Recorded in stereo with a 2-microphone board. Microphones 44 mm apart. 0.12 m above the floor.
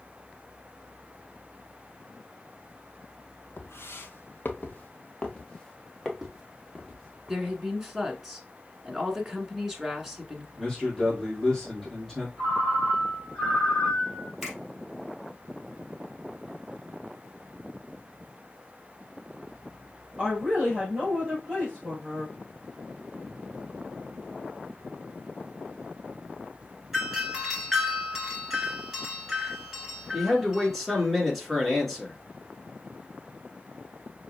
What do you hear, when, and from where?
3.6 s footsteps: 80° left, 1.5 m; by 7.6 s 20° right (ahead or behind), 2.5 m
7.3 s a woman speaking: 5° right (ahead or behind), 1.0 m
10.6 s a man speaking: 10° left (ahead or behind), 3 m
12.4 s a ringtone: 15° left (ahead or behind), 2.5 m
14.4 s a finger snap: 5° right (ahead or behind), 3 m
20.2 s a woman speaking: 20° right (ahead or behind), 3 m
26.9 s a doorbell: 10° right (ahead or behind), 1.8 m
30.1 s a man speaking: centre (ahead or behind), 1.9 m